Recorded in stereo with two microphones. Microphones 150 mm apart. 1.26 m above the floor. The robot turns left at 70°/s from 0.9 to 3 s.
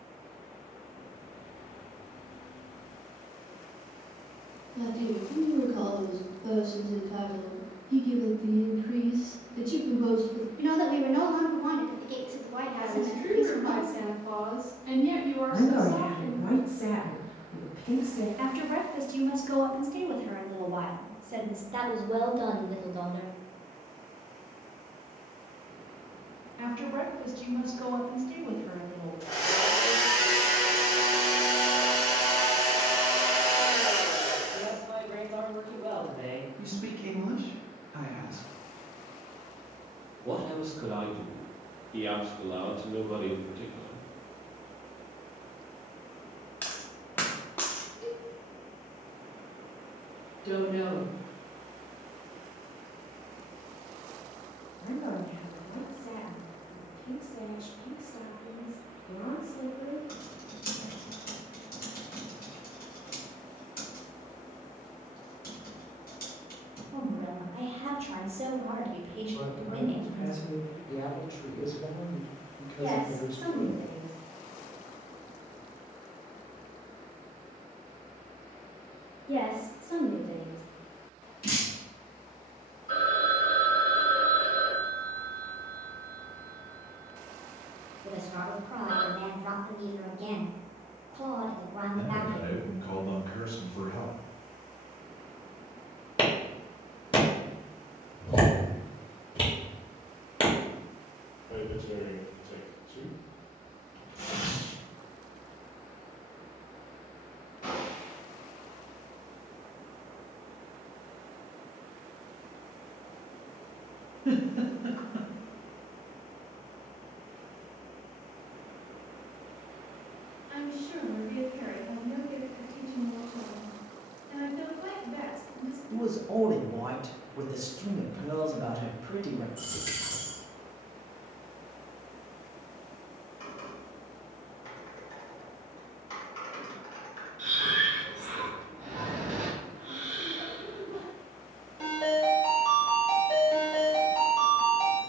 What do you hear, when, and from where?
4.8 s a woman speaking: 70° right (ahead or behind), 1.4 m
10.6 s a woman speaking: 80° right, 0.8 m
12.8 s a woman speaking: 75° right (ahead or behind), 1.4 m
15.5 s a woman speaking: 75° left (ahead or behind), 0.6 m
18.4 s a woman speaking: 65° right (ahead or behind), 0.7 m
21.7 s a woman speaking: 35° right (ahead or behind), 0.6 m
26.6 s a woman speaking: 30° right (ahead or behind), 1.0 m
29.2 s a blender: 45° left (ahead or behind), 1.6 m
34.5 s a man speaking: 40° right (ahead or behind), 0.8 m
36.6 s a woman speaking: 85° right, 0.7 m
40.2 s a man speaking: 20° right (ahead or behind), 0.6 m
46.6 s a dropped coin: 15° left (ahead or behind), 0.5 m
48.0 s a cowbell: 60° left (ahead or behind), 1.7 m
50.4 s a woman speaking: 80° left, 1.5 m
54.8 s a woman speaking: 75° left (ahead or behind), 0.7 m
60.1 s typing on a keyboard: 80° left, 0.9 m
66.9 s a woman speaking: 45° right (ahead or behind), 0.8 m
69.3 s a man speaking: 85° left, 1.9 m
70.9 s a woman speaking: 25° left (ahead or behind), 0.6 m
72.8 s a woman speaking: 50° right (ahead or behind), 1.5 m
79.3 s a woman speaking: 70° left (ahead or behind), 1.7 m
81.4 s dripping: 80° left, 1.2 m
82.9 s a phone ringing: 60° left (ahead or behind), 1.8 m
88.0 s a woman speaking: 45° right (ahead or behind), 0.6 m
92.0 s a man speaking: 90° left, 1.2 m
96.2 s a clap: 35° left (ahead or behind), 0.6 m
101.5 s tearing paper: 70° left (ahead or behind), 1.9 m
107.6 s a gunshot: 65° left (ahead or behind), 0.9 m
114.2 s a giggle: 60° right (ahead or behind), 0.7 m
120.5 s a woman speaking: 60° right (ahead or behind), 1.6 m
125.9 s a man speaking: 20° right (ahead or behind), 0.5 m
129.6 s a dropped coin: 35° left (ahead or behind), 0.9 m
133.4 s typing on a keyboard: 45° left (ahead or behind), 1.5 m
137.4 s breathing: 55° right (ahead or behind), 0.6 m
141.8 s a ringtone: 50° left (ahead or behind), 1.4 m